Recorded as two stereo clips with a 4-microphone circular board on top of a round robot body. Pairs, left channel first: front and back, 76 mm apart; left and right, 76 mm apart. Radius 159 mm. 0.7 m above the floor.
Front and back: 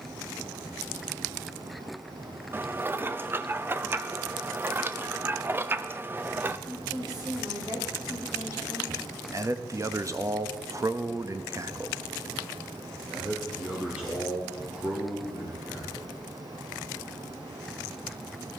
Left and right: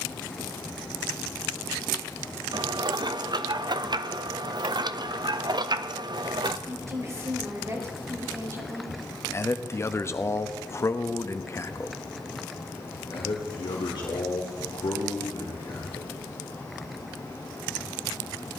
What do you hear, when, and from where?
2.5 s dishes clattering: 120° right, 0.6 m
6.7 s a woman speaking: 145° right, 4 m
9.3 s a man speaking: 140° left, 1.1 m
13.1 s a man speaking: 110° left, 2.5 m